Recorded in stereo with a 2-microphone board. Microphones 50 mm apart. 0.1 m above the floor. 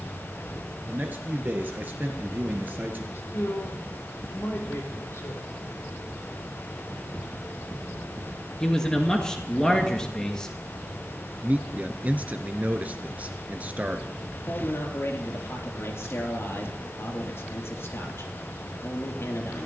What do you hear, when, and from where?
0.9 s a man speaking: 40° right (ahead or behind), 1.7 m
3.1 s a man speaking: 65° left (ahead or behind), 4.5 m
8.6 s a man speaking: 15° left (ahead or behind), 2.0 m
11.4 s a man speaking: 30° right (ahead or behind), 1.3 m
14.5 s a man speaking: 60° left (ahead or behind), 3 m